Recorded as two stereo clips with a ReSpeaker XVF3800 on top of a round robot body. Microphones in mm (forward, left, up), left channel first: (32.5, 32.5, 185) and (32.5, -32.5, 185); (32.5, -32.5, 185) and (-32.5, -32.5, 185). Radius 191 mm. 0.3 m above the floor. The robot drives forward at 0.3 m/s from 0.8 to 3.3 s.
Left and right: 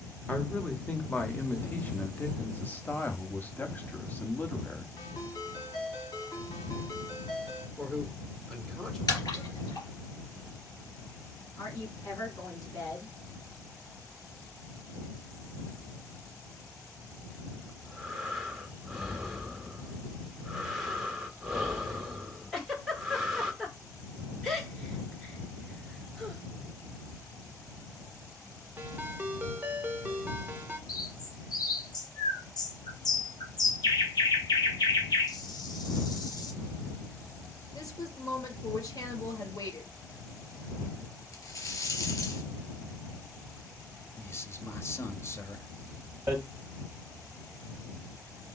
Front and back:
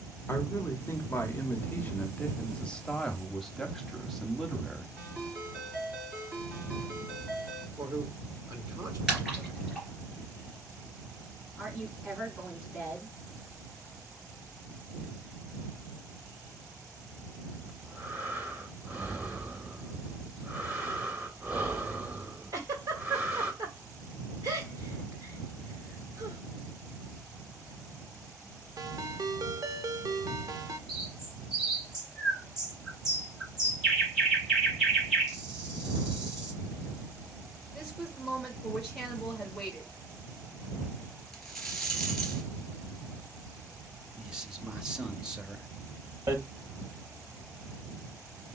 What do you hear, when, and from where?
0.3 s a man speaking: 30° left, 1.3 m; by 4.9 s 85° left, 1.1 m
5.0 s a ringtone: 115° left, 3 m
7.8 s a man speaking: 175° left, 1.8 m
9.1 s a splash: 105° left, 3 m
11.6 s a woman speaking: 110° left, 3 m
17.7 s breathing: 165° right, 1.5 m
22.5 s a giggle: 175° left, 1.6 m
28.8 s a ringtone: 150° right, 0.6 m
30.9 s a bird: 95° left, 1.0 m
37.7 s a woman speaking: 100° left, 3 m
41.3 s a rattle: 90° left, 1.8 m
44.2 s a man speaking: 105° left, 1.0 m
46.3 s hammering: 145° right, 0.9 m